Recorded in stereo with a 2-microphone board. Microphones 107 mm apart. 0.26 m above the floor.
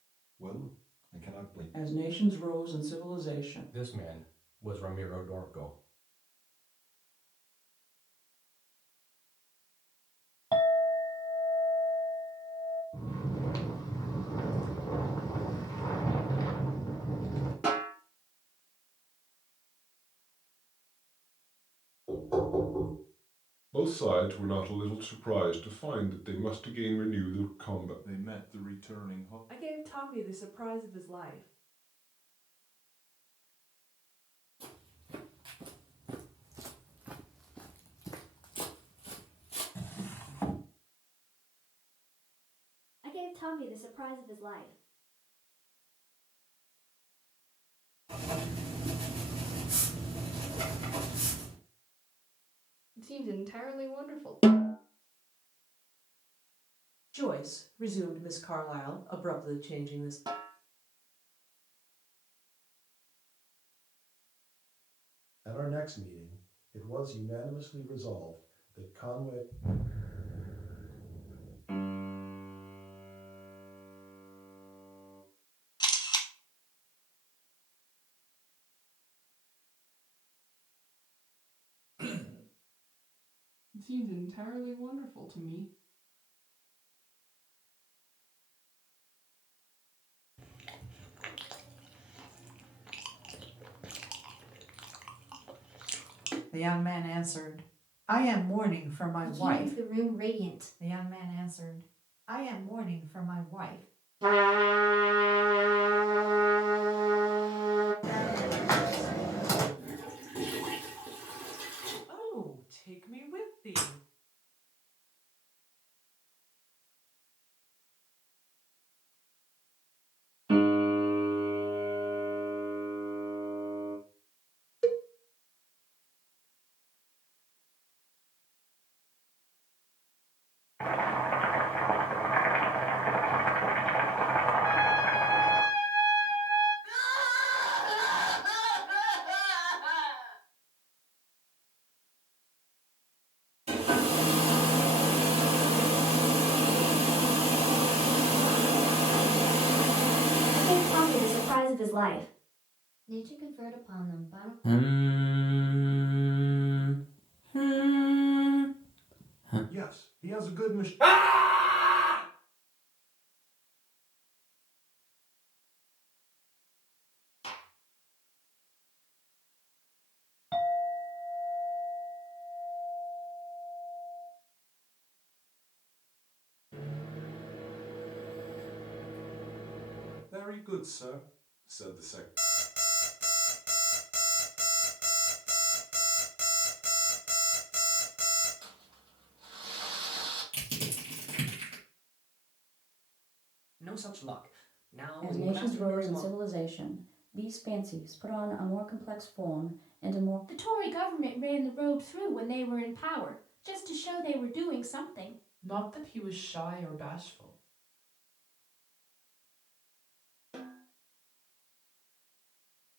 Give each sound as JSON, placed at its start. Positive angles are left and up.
{"t": 0.4, "sound": "a man speaking", "side_deg": -10, "distance_m": 2.0}
{"t": 1.7, "sound": "a woman speaking", "side_deg": 40, "distance_m": 1.6}
{"t": 3.7, "sound": "a man speaking", "side_deg": -15, "distance_m": 1.4}
{"t": 10.5, "sound": "a clink", "side_deg": 40, "distance_m": 1.0}
{"t": 12.9, "sound": "snoring", "side_deg": 30, "distance_m": 1.1}
{"t": 17.6, "sound": "a snare drum", "side_deg": -10, "distance_m": 1.9}
{"t": 22.1, "sound": "knocking", "side_deg": -5, "distance_m": 1.5}
{"t": 23.7, "sound": "a man speaking", "side_deg": 15, "distance_m": 1.1}
{"t": 28.0, "sound": "a man speaking", "side_deg": 20, "distance_m": 1.2}
{"t": 29.5, "sound": "a woman speaking", "side_deg": -5, "distance_m": 1.1}
{"t": 34.6, "sound": "footsteps", "side_deg": -55, "distance_m": 1.7}
{"t": 39.8, "sound": "a drawer", "side_deg": 20, "distance_m": 0.6}
{"t": 43.0, "sound": "a woman speaking", "side_deg": -50, "distance_m": 2.0}
{"t": 48.1, "sound": "writing", "side_deg": -60, "distance_m": 2.5}
{"t": 53.0, "sound": "a woman speaking", "side_deg": -5, "distance_m": 0.9}
{"t": 54.4, "sound": "a snare drum", "side_deg": 60, "distance_m": 0.8}
{"t": 57.1, "sound": "a woman speaking", "side_deg": 30, "distance_m": 1.2}
{"t": 60.3, "sound": "a snare drum", "side_deg": -40, "distance_m": 0.6}
{"t": 65.5, "sound": "a man speaking", "side_deg": -20, "distance_m": 1.3}
{"t": 69.5, "sound": "an explosion", "side_deg": 30, "distance_m": 0.8}
{"t": 71.7, "sound": "a piano", "side_deg": 10, "distance_m": 1.0}
{"t": 75.8, "sound": "a camera shutter", "side_deg": 40, "distance_m": 0.6}
{"t": 82.0, "sound": "throat clearing", "side_deg": -35, "distance_m": 0.8}
{"t": 83.7, "sound": "a woman speaking", "side_deg": -60, "distance_m": 2.0}
{"t": 90.4, "sound": "chewing", "side_deg": -10, "distance_m": 0.6}
{"t": 96.5, "sound": "a woman speaking", "side_deg": 20, "distance_m": 1.1}
{"t": 99.2, "sound": "a woman speaking", "side_deg": -35, "distance_m": 1.9}
{"t": 100.8, "sound": "a woman speaking", "side_deg": -20, "distance_m": 1.4}
{"t": 104.2, "sound": "a trumpet", "side_deg": -45, "distance_m": 1.1}
{"t": 108.0, "sound": "a hiss", "side_deg": 30, "distance_m": 0.9}
{"t": 109.8, "sound": "a toilet flushing", "side_deg": -15, "distance_m": 1.6}
{"t": 112.1, "sound": "a woman speaking", "side_deg": 15, "distance_m": 1.3}
{"t": 113.8, "sound": "breaking glass", "side_deg": -75, "distance_m": 2.5}
{"t": 120.5, "sound": "a piano", "side_deg": -55, "distance_m": 2.5}
{"t": 124.8, "sound": "a cowbell", "side_deg": 5, "distance_m": 0.5}
{"t": 130.8, "sound": "boiling", "side_deg": 15, "distance_m": 1.0}
{"t": 134.6, "sound": "a trumpet", "side_deg": -25, "distance_m": 1.9}
{"t": 136.8, "sound": "crying", "side_deg": -35, "distance_m": 2.5}
{"t": 143.7, "sound": "a hair dryer", "side_deg": -75, "distance_m": 1.6}
{"t": 150.5, "sound": "a woman speaking", "side_deg": -25, "distance_m": 2.5}
{"t": 153.1, "sound": "a woman speaking", "side_deg": -35, "distance_m": 1.7}
{"t": 154.6, "sound": "singing", "side_deg": 55, "distance_m": 0.6}
{"t": 159.7, "sound": "a man speaking", "side_deg": 25, "distance_m": 1.2}
{"t": 161.0, "sound": "a scream", "side_deg": 5, "distance_m": 1.6}
{"t": 167.4, "sound": "a gunshot", "side_deg": 65, "distance_m": 0.8}
{"t": 170.5, "sound": "a clink", "side_deg": 5, "distance_m": 1.8}
{"t": 176.7, "sound": "a microwave", "side_deg": 50, "distance_m": 1.5}
{"t": 180.3, "sound": "a man speaking", "side_deg": -30, "distance_m": 1.9}
{"t": 182.4, "sound": "an alarm clock", "side_deg": -15, "distance_m": 2.5}
{"t": 188.6, "sound": "crumpling", "side_deg": -50, "distance_m": 2.5}
{"t": 190.5, "sound": "crushing", "side_deg": -60, "distance_m": 1.9}
{"t": 193.8, "sound": "a man speaking", "side_deg": -5, "distance_m": 1.1}
{"t": 195.2, "sound": "a woman speaking", "side_deg": -30, "distance_m": 1.0}
{"t": 200.5, "sound": "a woman speaking", "side_deg": 30, "distance_m": 1.1}
{"t": 205.6, "sound": "a woman speaking", "side_deg": 0, "distance_m": 2.0}
{"t": 210.5, "sound": "a snare drum", "side_deg": -5, "distance_m": 1.3}